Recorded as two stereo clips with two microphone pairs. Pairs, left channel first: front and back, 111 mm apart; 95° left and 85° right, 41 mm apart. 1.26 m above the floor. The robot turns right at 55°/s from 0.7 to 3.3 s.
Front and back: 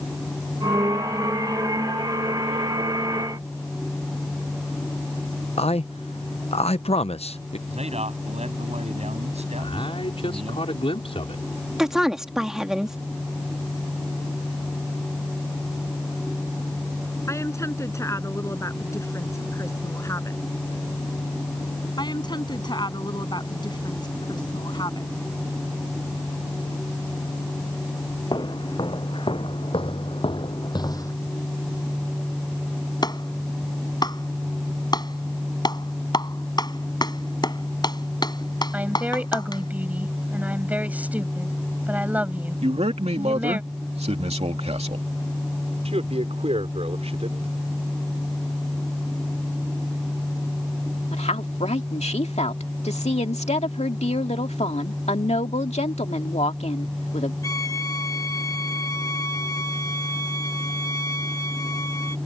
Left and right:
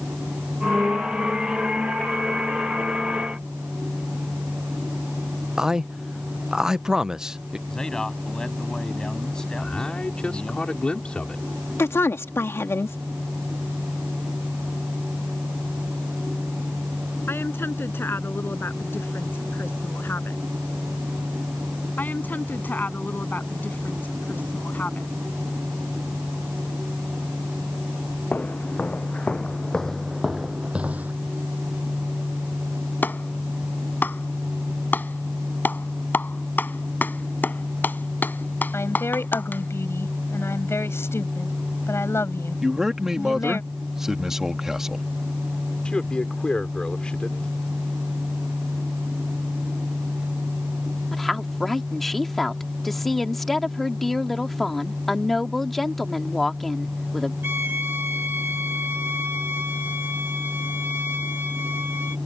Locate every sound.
5.6 s a man speaking: 15° right
7.7 s a man speaking: 170° left
9.6 s a man speaking: 30° left
11.8 s a woman speaking: 95° left
17.3 s a woman speaking: 65° left
22.0 s a woman speaking: 50° left
28.3 s footsteps: 45° left; by 31.1 s 50° right
33.0 s a clap: 50° left
38.7 s a woman speaking: 105° left
42.6 s a man speaking: 165° right
45.9 s a man speaking: 160° left
51.1 s a woman speaking: 10° left
57.4 s a violin: 60° right